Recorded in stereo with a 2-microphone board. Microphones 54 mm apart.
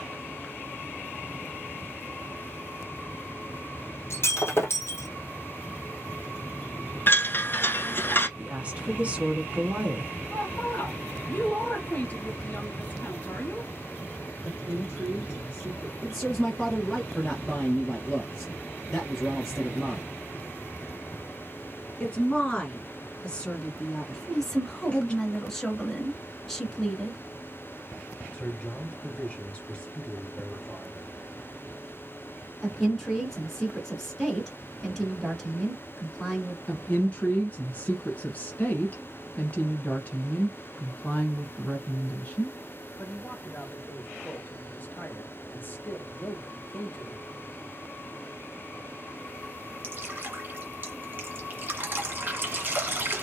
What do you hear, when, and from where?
4.1 s breaking glass: 50° left (ahead or behind), 1.7 m
7.1 s a chime: 45° left (ahead or behind), 0.7 m
8.4 s a woman speaking: 25° right (ahead or behind), 1.1 m
10.3 s a woman speaking: 30° left (ahead or behind), 2.5 m
14.4 s a woman speaking: 20° right (ahead or behind), 1.2 m
16.0 s a man speaking: 15° left (ahead or behind), 1.9 m
22.0 s a woman speaking: 20° left (ahead or behind), 1.2 m
24.1 s a woman speaking: 10° left (ahead or behind), 1.6 m
28.3 s a man speaking: 20° left (ahead or behind), 2.5 m
32.6 s a woman speaking: 5° left (ahead or behind), 1.7 m
36.7 s a woman speaking: 30° left (ahead or behind), 1.3 m
43.0 s a man speaking: 35° left (ahead or behind), 2 m
49.8 s dripping: 35° right (ahead or behind), 2 m